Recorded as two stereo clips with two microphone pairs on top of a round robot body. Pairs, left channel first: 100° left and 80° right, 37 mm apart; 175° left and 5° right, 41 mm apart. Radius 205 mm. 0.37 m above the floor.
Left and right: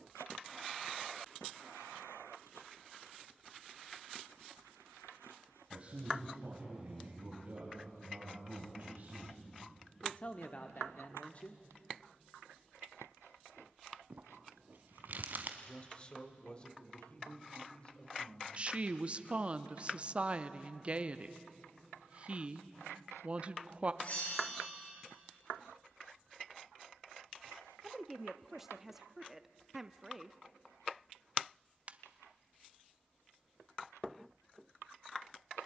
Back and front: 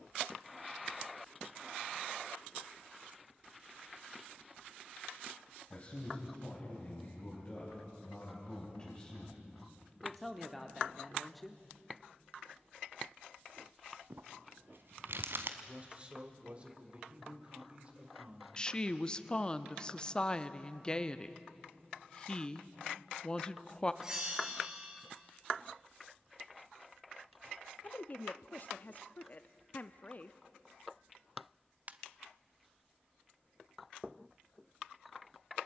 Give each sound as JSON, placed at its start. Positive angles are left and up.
{"t": 5.7, "sound": "a man speaking", "azimuth_deg": -140, "distance_m": 5.0}
{"t": 10.0, "sound": "a man speaking", "azimuth_deg": 75, "distance_m": 1.3}
{"t": 14.1, "sound": "crumpling", "azimuth_deg": -40, "distance_m": 0.8}
{"t": 15.6, "sound": "a man speaking", "azimuth_deg": 50, "distance_m": 2.5}
{"t": 18.6, "sound": "a woman speaking", "azimuth_deg": -115, "distance_m": 1.0}
{"t": 24.0, "sound": "a bell", "azimuth_deg": 65, "distance_m": 5.0}
{"t": 27.8, "sound": "a woman speaking", "azimuth_deg": -170, "distance_m": 0.8}
{"t": 31.9, "sound": "a ringtone", "azimuth_deg": -25, "distance_m": 1.0}